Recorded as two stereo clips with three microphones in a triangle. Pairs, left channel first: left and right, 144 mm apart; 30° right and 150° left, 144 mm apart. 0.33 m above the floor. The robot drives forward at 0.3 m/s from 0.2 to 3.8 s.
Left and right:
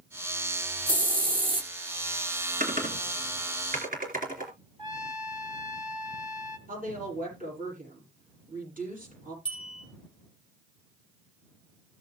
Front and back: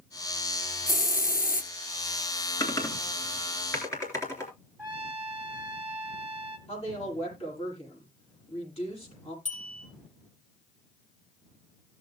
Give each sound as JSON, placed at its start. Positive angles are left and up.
{"t": 0.9, "sound": "a hiss", "azimuth_deg": -35, "distance_m": 1.6}
{"t": 2.6, "sound": "typing on a keyboard", "azimuth_deg": -90, "distance_m": 3.5}
{"t": 4.8, "sound": "a trumpet", "azimuth_deg": -135, "distance_m": 1.8}
{"t": 6.7, "sound": "a woman speaking", "azimuth_deg": -75, "distance_m": 7.5}
{"t": 9.4, "sound": "a bell", "azimuth_deg": -65, "distance_m": 5.0}